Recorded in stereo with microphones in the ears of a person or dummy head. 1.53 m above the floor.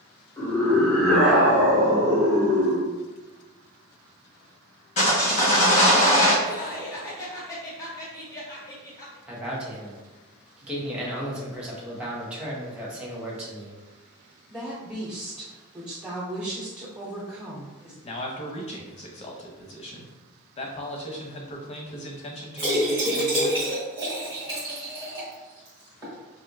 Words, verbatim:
I bowed to him. He gave me an almost imperceptible bow in return without saying a word to me. That beast which thou wishest to overcome is... Now after reaching his exalted position, that politician had proclaimed his intention to...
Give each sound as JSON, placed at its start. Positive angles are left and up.
{"t": 0.4, "sound": "a scream", "side_deg": 15, "distance_m": 1.8}
{"t": 5.0, "sound": "sawing", "side_deg": 40, "distance_m": 2.0}
{"t": 6.4, "sound": "laughter", "side_deg": 20, "distance_m": 1.7}
{"t": 9.3, "sound": "a man speaking", "side_deg": -5, "distance_m": 1.2}
{"t": 14.5, "sound": "a woman speaking", "side_deg": -20, "distance_m": 0.9}
{"t": 18.0, "sound": "a man speaking", "side_deg": 35, "distance_m": 0.7}
{"t": 22.6, "sound": "a splash", "side_deg": -20, "distance_m": 1.2}